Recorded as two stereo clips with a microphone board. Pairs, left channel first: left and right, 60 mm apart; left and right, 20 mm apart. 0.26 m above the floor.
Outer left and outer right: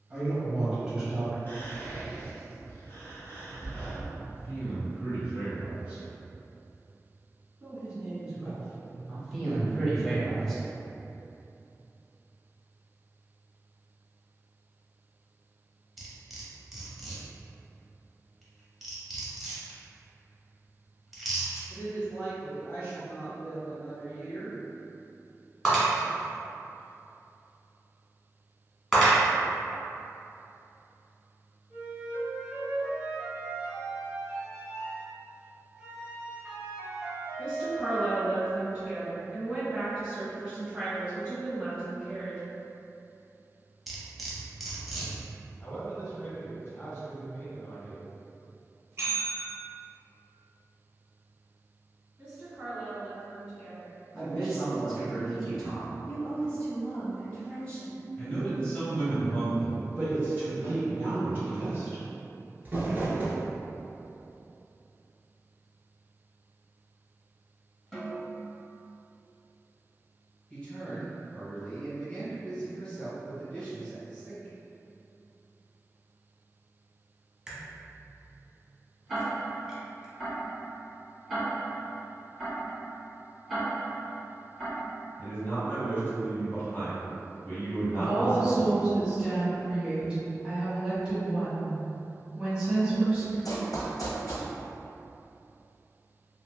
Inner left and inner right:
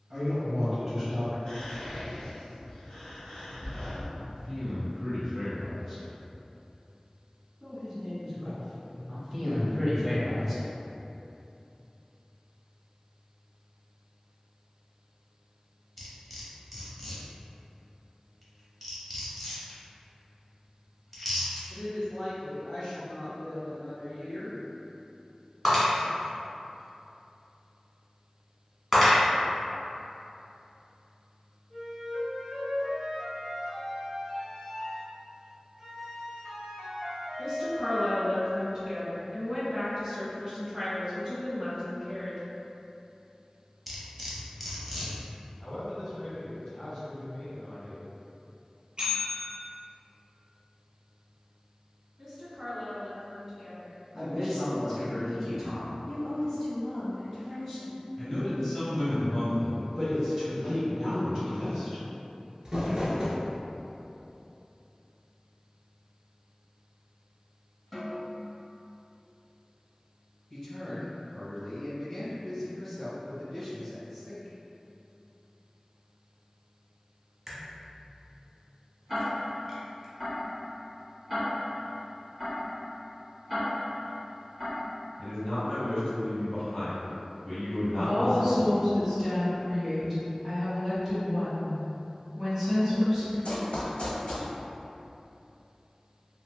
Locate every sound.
0.1 s a man speaking: 15° right (ahead or behind), 1.1 m
1.5 s whispering: 35° left (ahead or behind), 1.2 m
4.2 s a man speaking: 20° right (ahead or behind), 1.5 m
7.6 s a man speaking: 15° right (ahead or behind), 1.6 m
9.1 s a man speaking: 5° left (ahead or behind), 0.9 m
16.0 s cutlery clinking: centre (ahead or behind), 0.7 m
21.7 s a woman speaking: 30° left (ahead or behind), 1.9 m
25.6 s breaking glass: centre (ahead or behind), 1.3 m
31.7 s a flute: 5° right (ahead or behind), 1.4 m
37.4 s a woman speaking: 20° right (ahead or behind), 1.1 m
43.9 s cutlery clinking: centre (ahead or behind), 0.6 m
45.6 s a man speaking: 25° left (ahead or behind), 1.3 m
49.0 s a bell: 50° right (ahead or behind), 0.8 m
52.2 s a woman speaking: centre (ahead or behind), 1.9 m
54.1 s a man speaking: 5° left (ahead or behind), 1.7 m
56.0 s a woman speaking: 20° left (ahead or behind), 1.6 m
58.2 s a man speaking: 20° left (ahead or behind), 0.9 m
60.0 s a woman speaking: 35° right (ahead or behind), 1.4 m
62.6 s crumpling: 35° right (ahead or behind), 0.7 m
67.9 s a snare drum: centre (ahead or behind), 1.0 m
70.5 s a man speaking: 20° left (ahead or behind), 1.6 m
77.5 s a crack: 10° right (ahead or behind), 0.7 m
79.1 s ticking: 5° right (ahead or behind), 1.7 m
85.2 s a man speaking: 30° left (ahead or behind), 1.2 m
87.9 s a woman speaking: 20° right (ahead or behind), 1.6 m
93.5 s running footsteps: 75° left (ahead or behind), 0.8 m; by 94.5 s 55° left (ahead or behind), 1.1 m